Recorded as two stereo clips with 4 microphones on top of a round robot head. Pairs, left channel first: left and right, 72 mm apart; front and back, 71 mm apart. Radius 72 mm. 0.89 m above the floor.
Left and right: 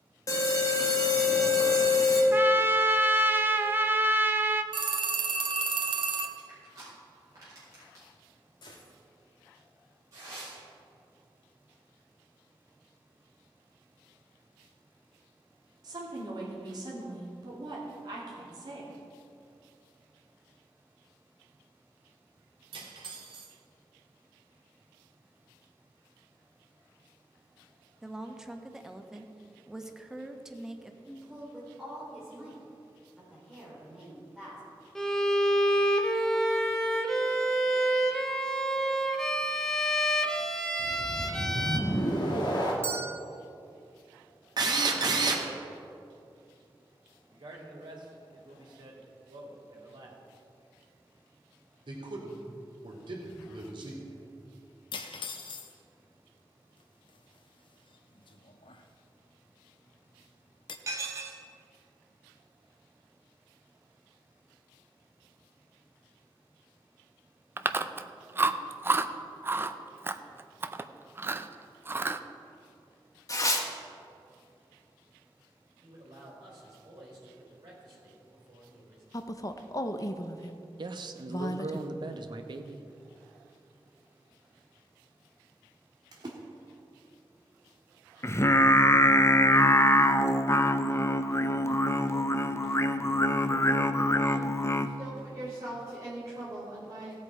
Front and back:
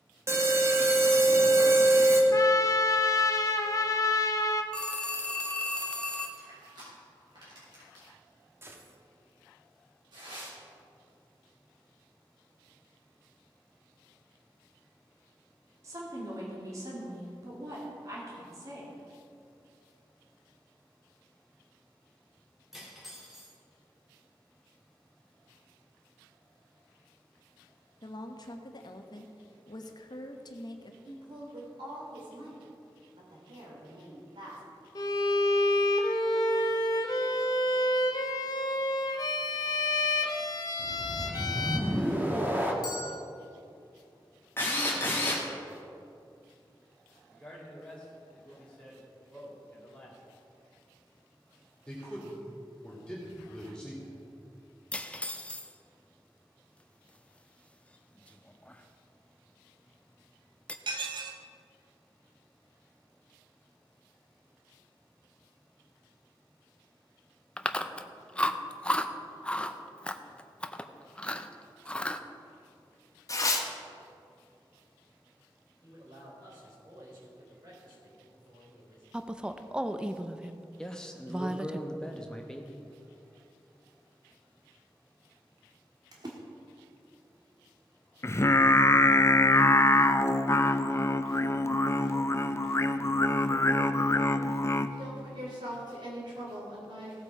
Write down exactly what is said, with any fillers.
Something awakened me suddenly, but what? I can't say. The long trunk of the elephant was curved to make a... He pulled with all his might, but the hair remained fast. Regarding the rest, it will be said, whoa, never laughed. They couldn't or didn't really see. Papa thought all evil of him. Yes, and the Violet girl on the bed is my baby. Don't put yourself to any trouble, and I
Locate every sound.
0.3 s an alarm: 135° left, 1.7 m
2.3 s a trumpet: 30° right, 0.8 m
4.7 s a phone ringing: 75° right, 0.9 m
6.4 s crushing: 145° right, 4.5 m
8.6 s a gunshot: 125° left, 1.3 m
10.1 s tearing paper: 145° right, 4.5 m
15.8 s a woman speaking: 125° right, 2.5 m
22.7 s cutlery clinking: 90° right, 1.7 m
28.0 s a woman speaking: 5° right, 1.2 m
31.0 s a woman speaking: 175° right, 3.5 m
35.0 s a violin: 10° left, 0.6 m
40.8 s a whoosh: 120° left, 1.6 m
42.8 s a bell: 30° right, 1.6 m
44.6 s a drill: 60° right, 1.6 m
47.3 s a man speaking: 75° right, 3 m
51.9 s a man speaking: 80° right, 2.5 m
54.9 s cutlery clinking: 75° left, 0.6 m
60.9 s dishes clattering: 150° right, 0.8 m
67.6 s chewing: 60° right, 0.6 m
73.3 s tearing paper: 45° left, 1.4 m
75.8 s a man speaking: 130° right, 4.5 m
79.1 s a woman speaking: 105° left, 0.8 m
80.8 s a man speaking: 80° right, 1.0 m
86.1 s a splash: 135° right, 1.3 m
88.2 s singing: 45° left, 0.6 m
95.0 s a woman speaking: 145° right, 3 m